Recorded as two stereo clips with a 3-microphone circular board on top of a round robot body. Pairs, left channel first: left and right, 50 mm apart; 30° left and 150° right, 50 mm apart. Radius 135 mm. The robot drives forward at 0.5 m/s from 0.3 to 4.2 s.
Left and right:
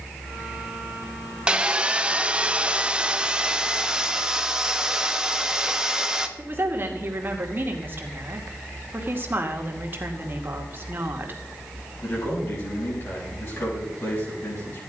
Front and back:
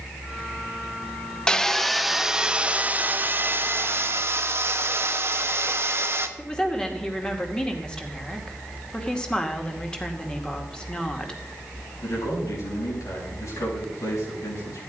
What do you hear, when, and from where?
1.5 s sawing: 35° right, 1.0 m; by 6.3 s 165° right, 1.3 m
6.4 s a woman speaking: 45° right, 2.5 m
12.0 s a man speaking: 50° left, 7 m